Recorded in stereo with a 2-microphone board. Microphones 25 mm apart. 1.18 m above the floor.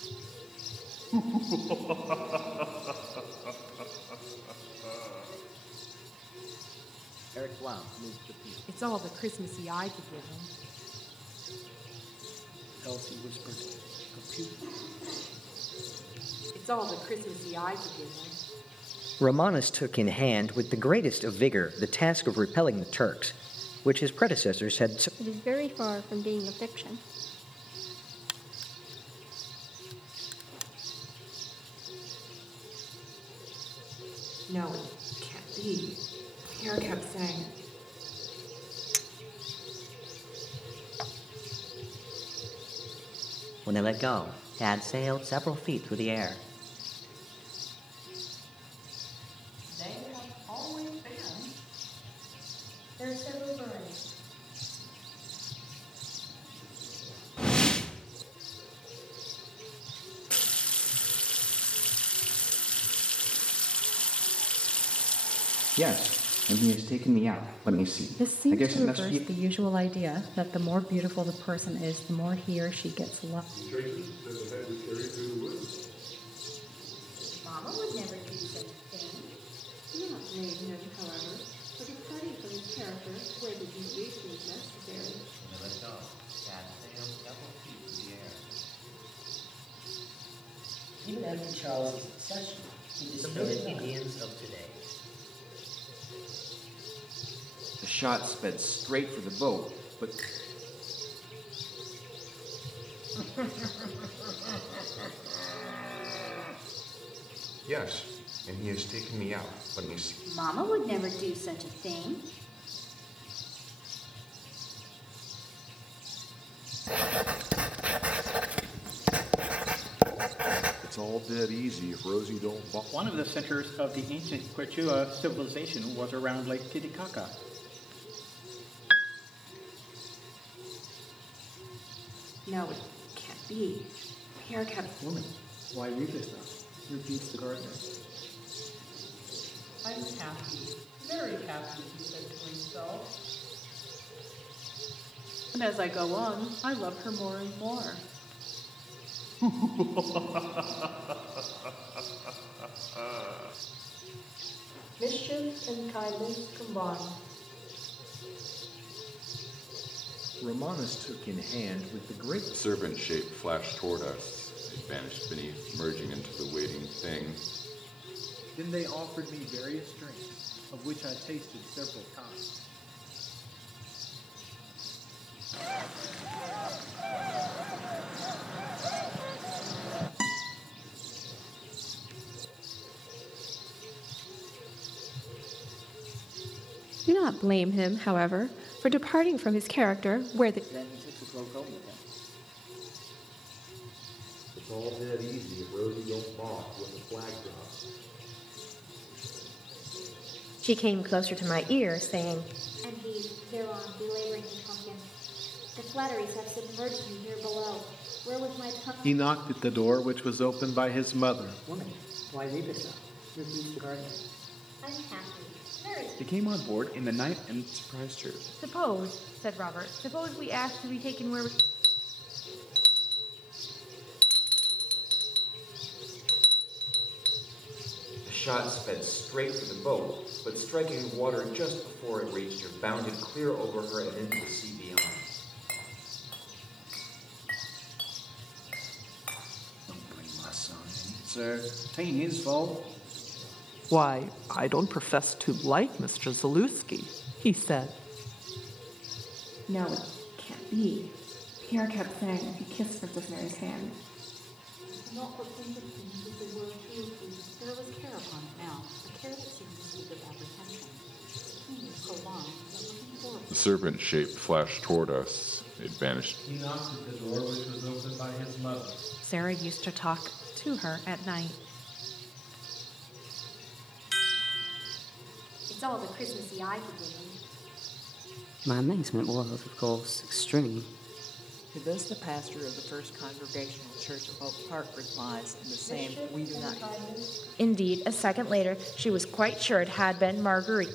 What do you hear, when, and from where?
1.1 s laughter: 35° right (ahead or behind), 2.0 m; by 5.4 s 80° left, 2 m
7.3 s a man speaking: 40° left (ahead or behind), 1.2 m
8.7 s a woman speaking: 10° right (ahead or behind), 1.1 m
12.8 s a man speaking: 80° left, 1.8 m
14.6 s a cough: 15° left (ahead or behind), 8 m
16.6 s a woman speaking: 55° left (ahead or behind), 2.5 m
19.2 s a man speaking: 65° left (ahead or behind), 0.7 m
25.2 s a woman speaking: 45° right (ahead or behind), 0.8 m
28.3 s a crack: 45° right (ahead or behind), 0.6 m
34.5 s a woman speaking: 25° right (ahead or behind), 3.5 m
36.5 s writing: 75° right (ahead or behind), 3 m
38.9 s a clink: 5° left (ahead or behind), 0.6 m
43.7 s a man speaking: 30° left (ahead or behind), 1.2 m
49.7 s a woman speaking: 55° left (ahead or behind), 8 m
53.0 s a woman speaking: 60° left (ahead or behind), 7 m
57.4 s a whoosh: 35° left (ahead or behind), 0.9 m
60.3 s a running tap: 50° left (ahead or behind), 0.5 m
65.8 s a man speaking: 70° right (ahead or behind), 1.7 m
68.2 s a woman speaking: 85° right, 1.5 m
73.5 s a man speaking: 65° left (ahead or behind), 5 m
77.3 s a woman speaking: 25° right (ahead or behind), 5 m
79.9 s a woman speaking: 10° right (ahead or behind), 3.5 m
85.4 s a man speaking: 60° right (ahead or behind), 7 m
91.0 s a man speaking: 55° right (ahead or behind), 6 m
93.2 s a man speaking: centre (ahead or behind), 4 m
97.8 s a man speaking: 75° right (ahead or behind), 1.8 m
100.2 s a finger snap: 70° left (ahead or behind), 8.5 m
103.2 s laughter: 60° left (ahead or behind), 2.5 m
107.7 s a man speaking: 40° right (ahead or behind), 3.5 m
110.3 s a woman speaking: 25° left (ahead or behind), 3.5 m
116.9 s writing: 70° right (ahead or behind), 1.4 m
120.8 s a man speaking: centre (ahead or behind), 1.4 m
122.9 s a man speaking: 80° right, 2 m
128.9 s a piano: 65° right (ahead or behind), 0.8 m
132.5 s a woman speaking: 55° left (ahead or behind), 3 m
135.0 s a man speaking: 45° left (ahead or behind), 2.5 m
139.8 s a woman speaking: 40° right (ahead or behind), 5 m
145.5 s a woman speaking: 35° right (ahead or behind), 2.5 m
149.4 s laughter: 65° right (ahead or behind), 1.2 m
155.0 s a woman speaking: 80° left, 5.5 m
160.4 s a man speaking: 25° left (ahead or behind), 1.6 m
162.5 s a man speaking: 60° left (ahead or behind), 2 m
168.6 s a man speaking: 35° right (ahead or behind), 1.6 m
175.5 s a bird: 25° right (ahead or behind), 1.0 m
180.2 s a guitar: 30° right (ahead or behind), 1.8 m
187.1 s a woman speaking: 10° left (ahead or behind), 0.7 m
190.7 s a man speaking: 15° right (ahead or behind), 1.9 m
194.6 s a man speaking: 40° left (ahead or behind), 3.5 m
200.6 s a woman speaking: 50° left (ahead or behind), 1.3 m
202.8 s a woman speaking: 70° right (ahead or behind), 3 m
209.0 s a man speaking: 90° left, 1.2 m
211.7 s a man speaking: 75° right (ahead or behind), 4 m
214.8 s a woman speaking: 75° right (ahead or behind), 6 m
216.2 s a man speaking: 30° right (ahead or behind), 1.2 m
218.6 s a woman speaking: 65° left (ahead or behind), 1.7 m
221.6 s a bell: 70° left (ahead or behind), 1.1 m
228.3 s a man speaking: 80° left, 4 m
234.3 s a clink: 80° left, 5 m
239.9 s a man speaking: 35° right (ahead or behind), 2.5 m
243.9 s a woman speaking: 80° left, 0.6 m
249.7 s a woman speaking: 65° left (ahead or behind), 2 m
254.9 s a woman speaking: 50° left (ahead or behind), 4.5 m
257.5 s a woman speaking: 55° right (ahead or behind), 3.5 m
263.5 s a man speaking: 70° right (ahead or behind), 0.8 m
266.5 s a man speaking: 70° left (ahead or behind), 6 m
269.2 s a woman speaking: 55° left (ahead or behind), 1.1 m
274.1 s a chime: 5° left (ahead or behind), 0.9 m
275.7 s a woman speaking: 10° left (ahead or behind), 2.5 m
278.6 s a man speaking: 20° left (ahead or behind), 0.7 m
281.7 s a woman speaking: 25° right (ahead or behind), 1.5 m
285.9 s a woman speaking: 50° left (ahead or behind), 5 m
287.6 s a woman speaking: 15° left (ahead or behind), 0.9 m